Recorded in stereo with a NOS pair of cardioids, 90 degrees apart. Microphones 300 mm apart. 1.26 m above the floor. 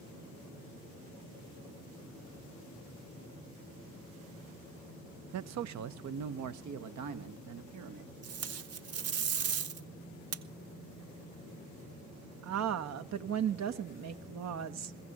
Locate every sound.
5.3 s a man speaking: 60° right, 0.8 m; by 8.1 s 75° right, 3 m
8.2 s tape being pulled: 50° right, 1.2 m
12.4 s a woman speaking: 60° right, 1.4 m